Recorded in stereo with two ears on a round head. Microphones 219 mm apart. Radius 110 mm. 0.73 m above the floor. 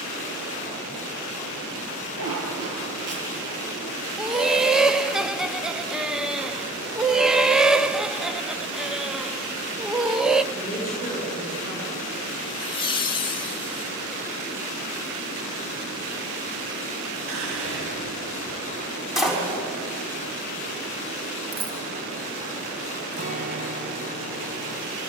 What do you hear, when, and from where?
2.2 s a zipper: 75° right (ahead or behind), 7 m
4.2 s laughter: 5° right (ahead or behind), 0.6 m
10.5 s a woman speaking: centre (ahead or behind), 8.5 m
12.5 s laughter: 20° left (ahead or behind), 1.5 m
17.3 s whispering: 65° right (ahead or behind), 4.5 m
19.1 s a door slam: centre (ahead or behind), 5 m
21.5 s a dropped coin: 90° right, 4 m
23.1 s a guitar: 45° right (ahead or behind), 2.5 m